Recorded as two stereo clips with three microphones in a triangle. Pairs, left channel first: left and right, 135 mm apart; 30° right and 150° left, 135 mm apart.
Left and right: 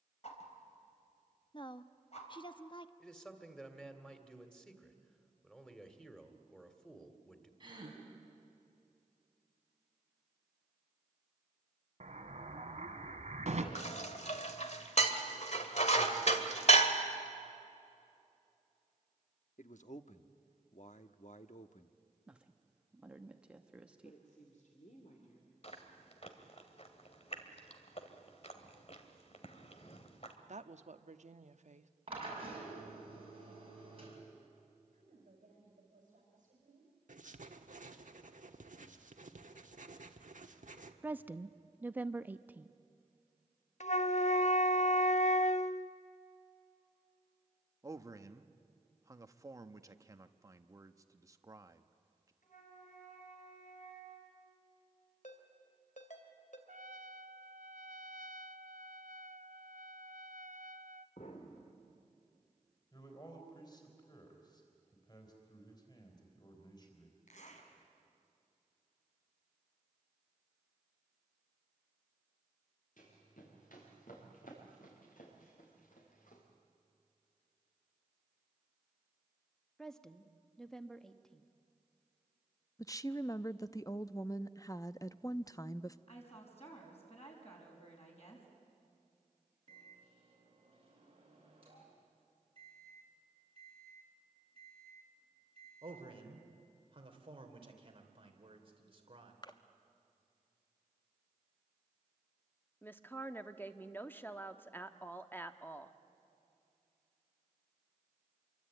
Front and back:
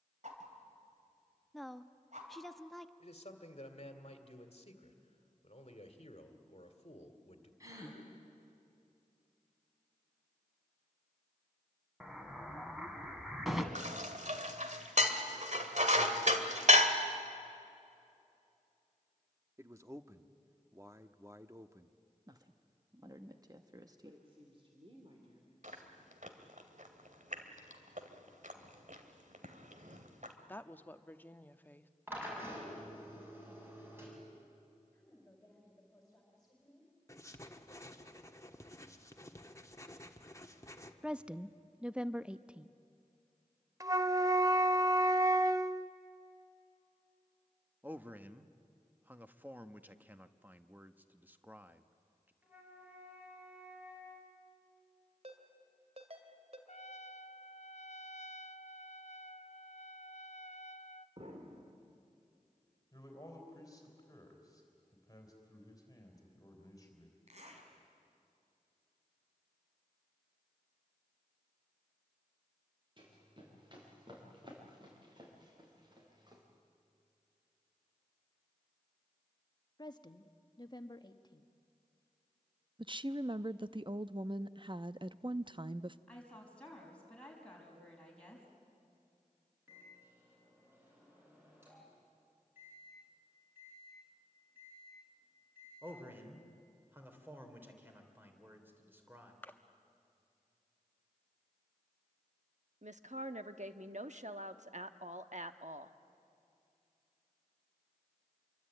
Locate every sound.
0.2 s a whoosh: 125° left, 3 m
1.5 s a woman speaking: 60° left, 0.8 m
3.0 s a man speaking: 5° left, 2 m
7.6 s a gasp: 145° right, 4.5 m
12.0 s an explosion: 125° right, 2 m
13.8 s dishes clattering: 120° left, 1.8 m
19.6 s a man speaking: 85° left, 1.0 m
22.3 s a woman speaking: 170° right, 1.0 m
24.0 s a woman speaking: 105° left, 2.5 m
25.6 s chewing: 130° left, 2.0 m
30.5 s a woman speaking: 105° right, 0.9 m
32.1 s a drill: 135° right, 6 m
34.9 s a woman speaking: 110° right, 4.5 m
37.1 s writing: 95° right, 1.4 m
41.0 s a woman speaking: 140° right, 0.5 m
43.8 s a flute: 95° left, 0.6 m
47.8 s a man speaking: 140° right, 0.9 m
52.4 s a flute: 75° left, 4 m
55.2 s a ringtone: 110° left, 2.5 m
56.7 s a trumpet: 65° right, 0.6 m
61.2 s an explosion: 115° left, 3 m
62.9 s a man speaking: 30° left, 4 m
67.3 s a zipper: 115° left, 3.5 m
73.0 s running footsteps: 100° left, 7 m; by 76.4 s 90° left, 5 m
79.8 s a woman speaking: 5° left, 1.1 m
82.8 s a woman speaking: 135° left, 0.5 m
86.1 s a woman speaking: 50° left, 5 m
89.7 s a microwave: 135° right, 8 m
95.8 s a man speaking: 135° right, 3 m
99.4 s a splash: 40° left, 0.9 m
102.8 s a woman speaking: 160° left, 1.0 m